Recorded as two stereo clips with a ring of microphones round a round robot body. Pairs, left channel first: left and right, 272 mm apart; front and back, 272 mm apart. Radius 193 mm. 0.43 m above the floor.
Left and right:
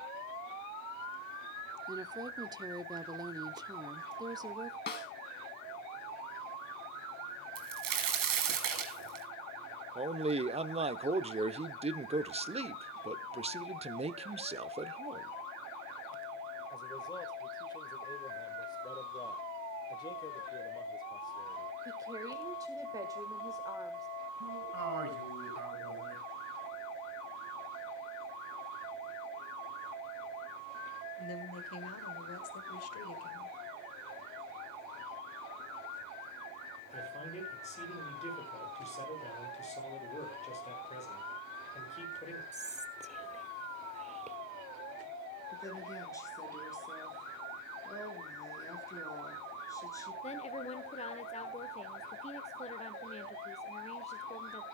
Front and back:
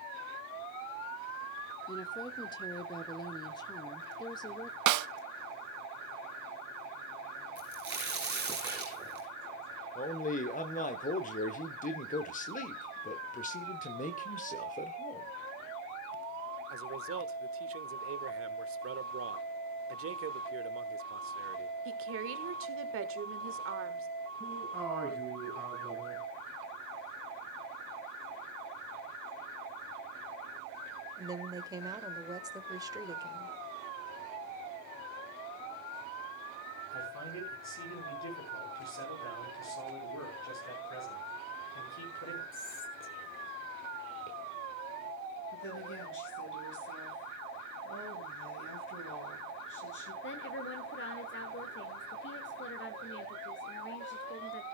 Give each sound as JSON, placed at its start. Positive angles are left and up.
{"t": 1.9, "sound": "a woman speaking", "azimuth_deg": -40, "distance_m": 0.9}
{"t": 4.9, "sound": "a snare drum", "azimuth_deg": 155, "distance_m": 0.6}
{"t": 7.5, "sound": "a crack", "azimuth_deg": -95, "distance_m": 4.5}
{"t": 9.9, "sound": "a man speaking", "azimuth_deg": -40, "distance_m": 0.9}
{"t": 16.7, "sound": "a man speaking", "azimuth_deg": 165, "distance_m": 1.1}
{"t": 21.9, "sound": "a woman speaking", "azimuth_deg": -165, "distance_m": 1.3}
{"t": 24.4, "sound": "a man speaking", "azimuth_deg": -85, "distance_m": 5.0}
{"t": 31.2, "sound": "a woman speaking", "azimuth_deg": 105, "distance_m": 1.7}
{"t": 36.9, "sound": "a man speaking", "azimuth_deg": 25, "distance_m": 8.0}
{"t": 42.5, "sound": "whispering", "azimuth_deg": -30, "distance_m": 1.3}
{"t": 45.5, "sound": "a woman speaking", "azimuth_deg": 10, "distance_m": 7.5}
{"t": 50.2, "sound": "a woman speaking", "azimuth_deg": 30, "distance_m": 1.2}